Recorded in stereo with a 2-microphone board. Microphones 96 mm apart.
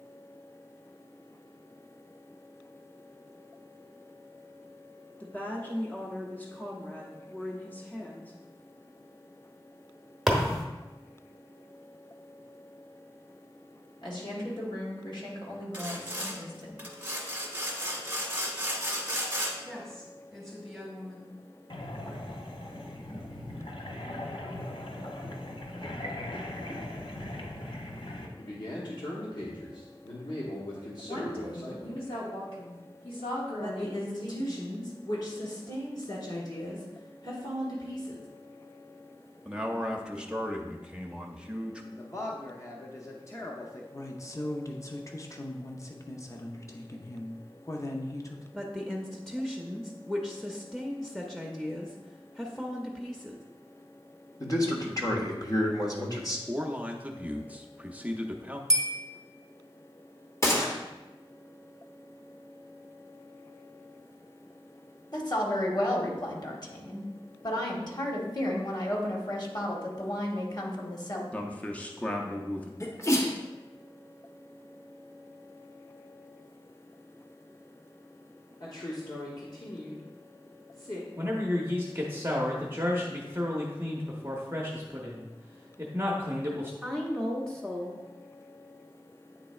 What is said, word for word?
The badge and the honor of his comrade were in his hand. As she entered the room, Grushenka only glanced for an instant. Yes, answered the young woman. He began to turn the pages, and Mabel, with considerable excitement. He was out walking. He saw a girl that the institutions which sustain such ideas have fallen to pieces. An hour after starting, we came on huge... The Wagner habit is a terrible thing. Right, so did Sir Tristram when sickness had undertaken him. For then he took... But the institutions which sustain such ideas have fallen to pieces. The district attorney appeared once much as... Four lines of youths preceded a pound... That's all very well, replied D'Artagnan, but I am tired of fearing when I open a fresh bottle that the wine may come from the cellar. Some fish scrambled with books. A true story continued. Sit. Whenever your yeast gets sour, the jar should be thoroughly cleaned before fresh is put in. If not cleaned, it will... Fine old soul.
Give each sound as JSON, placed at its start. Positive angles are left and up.
{"t": 5.2, "sound": "a woman speaking", "side_deg": 20, "distance_m": 1.2}
{"t": 10.3, "sound": "a thud", "side_deg": -5, "distance_m": 0.9}
{"t": 14.0, "sound": "a woman speaking", "side_deg": 55, "distance_m": 1.9}
{"t": 15.7, "sound": "sawing", "side_deg": -15, "distance_m": 1.2}
{"t": 19.6, "sound": "a woman speaking", "side_deg": 5, "distance_m": 2.5}
{"t": 21.7, "sound": "breathing", "side_deg": 65, "distance_m": 0.9}
{"t": 28.4, "sound": "a man speaking", "side_deg": 55, "distance_m": 1.2}
{"t": 31.1, "sound": "a woman speaking", "side_deg": 70, "distance_m": 2.5}
{"t": 33.6, "sound": "a woman speaking", "side_deg": 45, "distance_m": 2.0}
{"t": 39.5, "sound": "a man speaking", "side_deg": -10, "distance_m": 0.6}
{"t": 42.0, "sound": "a man speaking", "side_deg": 30, "distance_m": 0.6}
{"t": 43.9, "sound": "a woman speaking", "side_deg": 35, "distance_m": 0.6}
{"t": 48.5, "sound": "a woman speaking", "side_deg": 5, "distance_m": 0.6}
{"t": 54.4, "sound": "a man speaking", "side_deg": 40, "distance_m": 1.3}
{"t": 56.5, "sound": "a man speaking", "side_deg": -15, "distance_m": 0.6}
{"t": 58.7, "sound": "a bell", "side_deg": -35, "distance_m": 1.1}
{"t": 60.4, "sound": "a gunshot", "side_deg": 30, "distance_m": 1.1}
{"t": 65.1, "sound": "a woman speaking", "side_deg": 45, "distance_m": 1.1}
{"t": 71.3, "sound": "a man speaking", "side_deg": 15, "distance_m": 0.6}
{"t": 72.8, "sound": "a sneeze", "side_deg": 30, "distance_m": 0.8}
{"t": 78.6, "sound": "a woman speaking", "side_deg": 45, "distance_m": 1.0}
{"t": 81.2, "sound": "a man speaking", "side_deg": -20, "distance_m": 0.8}
{"t": 86.8, "sound": "a woman speaking", "side_deg": 10, "distance_m": 1.3}